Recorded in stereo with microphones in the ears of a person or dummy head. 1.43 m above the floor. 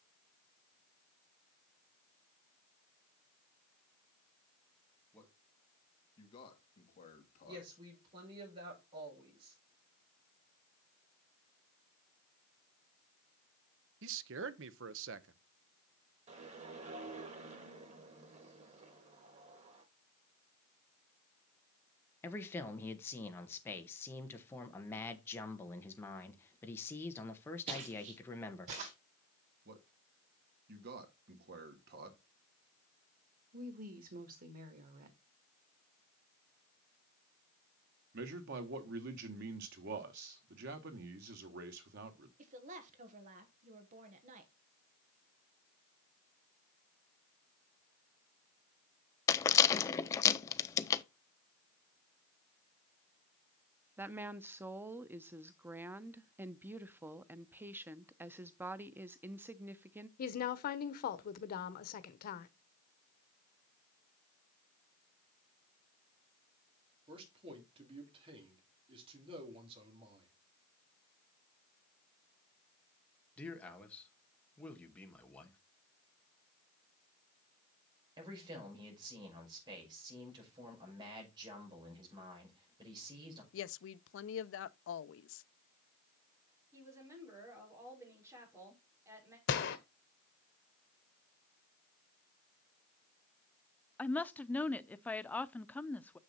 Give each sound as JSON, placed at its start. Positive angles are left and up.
{"t": 5.1, "sound": "a man speaking", "side_deg": 10, "distance_m": 2.5}
{"t": 7.5, "sound": "a woman speaking", "side_deg": -30, "distance_m": 5.5}
{"t": 14.0, "sound": "a man speaking", "side_deg": -75, "distance_m": 0.8}
{"t": 16.3, "sound": "a whoosh", "side_deg": -40, "distance_m": 1.3}
{"t": 22.2, "sound": "a man speaking", "side_deg": 15, "distance_m": 1.4}
{"t": 27.7, "sound": "footsteps", "side_deg": -30, "distance_m": 1.6}
{"t": 29.6, "sound": "a man speaking", "side_deg": -60, "distance_m": 1.9}
{"t": 33.5, "sound": "a woman speaking", "side_deg": -50, "distance_m": 1.6}
{"t": 38.1, "sound": "a man speaking", "side_deg": -65, "distance_m": 1.4}
{"t": 42.4, "sound": "a woman speaking", "side_deg": -45, "distance_m": 1.5}
{"t": 49.3, "sound": "a rattle", "side_deg": 20, "distance_m": 0.5}
{"t": 54.0, "sound": "a woman speaking", "side_deg": -15, "distance_m": 0.6}
{"t": 60.2, "sound": "a woman speaking", "side_deg": 55, "distance_m": 0.8}
{"t": 67.1, "sound": "a man speaking", "side_deg": -35, "distance_m": 3.0}
{"t": 73.4, "sound": "a man speaking", "side_deg": 5, "distance_m": 1.7}
{"t": 78.2, "sound": "a man speaking", "side_deg": -25, "distance_m": 5.5}
{"t": 83.5, "sound": "a woman speaking", "side_deg": 80, "distance_m": 0.6}
{"t": 86.7, "sound": "a woman speaking", "side_deg": -15, "distance_m": 4.5}
{"t": 89.5, "sound": "a gunshot", "side_deg": 65, "distance_m": 1.0}
{"t": 94.0, "sound": "a woman speaking", "side_deg": 10, "distance_m": 0.5}